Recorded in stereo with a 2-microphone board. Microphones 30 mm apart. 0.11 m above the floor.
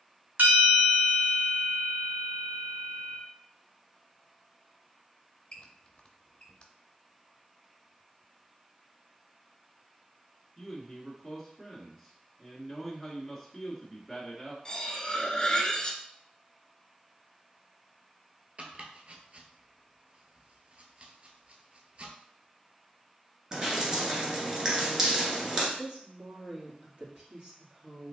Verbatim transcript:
You and he were close friends, and knowing how you must feel to be batted out... This marring of the peace of home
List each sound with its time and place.
0.4 s a bell: 75° right (ahead or behind), 1.0 m
5.5 s a squeak: 35° left (ahead or behind), 0.6 m
10.6 s a man speaking: centre (ahead or behind), 1.0 m
14.7 s cutlery clinking: 25° left (ahead or behind), 0.7 m
18.6 s chopping: 40° right (ahead or behind), 0.8 m
23.5 s dripping: 20° right (ahead or behind), 1.2 m
25.8 s a woman speaking: 35° right (ahead or behind), 2 m